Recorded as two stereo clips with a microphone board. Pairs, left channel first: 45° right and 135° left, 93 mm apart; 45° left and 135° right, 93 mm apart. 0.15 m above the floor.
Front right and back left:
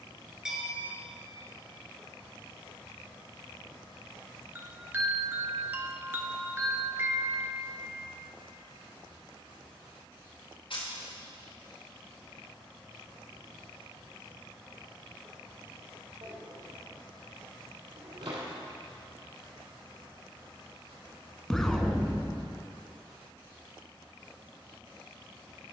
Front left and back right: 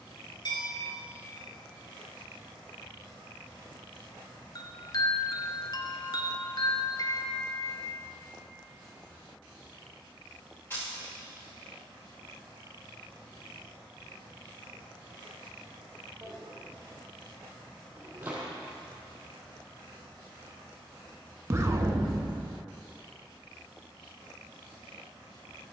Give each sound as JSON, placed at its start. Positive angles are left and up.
{"t": 0.5, "sound": "a bell", "azimuth_deg": 55, "distance_m": 1.4}
{"t": 4.5, "sound": "a chime", "azimuth_deg": 70, "distance_m": 0.8}
{"t": 10.7, "sound": "a camera shutter", "azimuth_deg": -20, "distance_m": 3.0}
{"t": 16.2, "sound": "a drawer", "azimuth_deg": 155, "distance_m": 2.0}
{"t": 21.5, "sound": "an explosion", "azimuth_deg": -130, "distance_m": 0.7}